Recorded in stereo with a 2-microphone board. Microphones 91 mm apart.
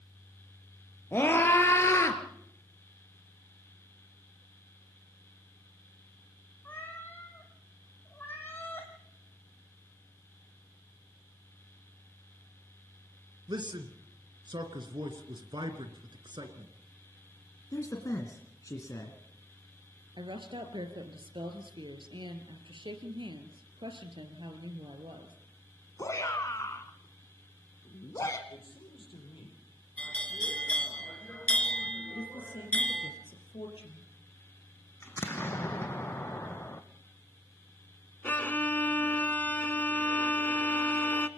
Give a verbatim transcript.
Ah! Listen. Sarka's voice was vibrant with excitement. There's the fence, she said. I rushed out barefoot and dispelled his fears and, after shaking hands, questioned him how he knew who I was. It seems to me it is the same gifts of fortune.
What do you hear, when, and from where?
1.1 s a scream: 25° left (ahead or behind), 4.5 m; by 2.2 s 35° left (ahead or behind), 3.5 m
6.7 s a cat meowing: 20° left (ahead or behind), 3.5 m
13.5 s a man speaking: 55° right (ahead or behind), 2.5 m
17.7 s a man speaking: 35° left (ahead or behind), 2 m
20.2 s a woman speaking: 65° right (ahead or behind), 2.5 m
26.0 s a shout: 35° left (ahead or behind), 1.2 m
28.5 s a man speaking: 70° left (ahead or behind), 6 m
30.0 s a bell: 15° left (ahead or behind), 3 m
32.1 s a woman speaking: 75° left (ahead or behind), 4 m
35.0 s an explosion: 25° left (ahead or behind), 1.5 m
38.2 s a violin: 20° left (ahead or behind), 0.8 m